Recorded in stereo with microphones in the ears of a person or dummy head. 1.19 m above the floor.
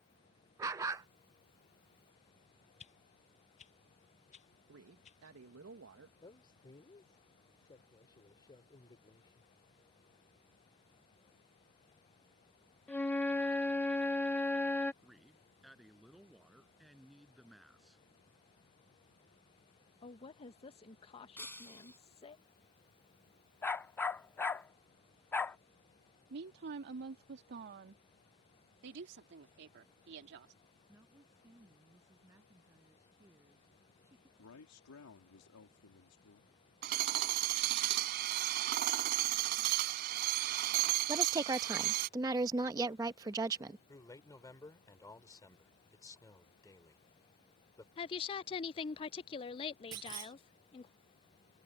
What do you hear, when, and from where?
0.6 s a dog barking: 25° right (ahead or behind)
2.8 s a whoosh: 35° left (ahead or behind)
4.7 s a man speaking: 75° right (ahead or behind)
6.2 s a man speaking: 20° left (ahead or behind)
12.9 s a flute: 5° left (ahead or behind)
15.0 s a man speaking: 5° right (ahead or behind)
20.0 s a woman speaking: 30° left (ahead or behind)
21.4 s breaking glass: 10° left (ahead or behind)
23.6 s a dog barking: 5° left (ahead or behind)
26.3 s a woman speaking: 65° right (ahead or behind)
28.8 s a woman speaking: 70° right (ahead or behind)
30.9 s a woman speaking: 20° right (ahead or behind)
34.4 s a man speaking: 85° left
36.8 s hammering: 65° right (ahead or behind)
41.1 s a woman speaking: 25° right (ahead or behind)
43.9 s a man speaking: 15° left (ahead or behind)
48.0 s a woman speaking: 25° left (ahead or behind)
49.9 s a clunk: 30° right (ahead or behind)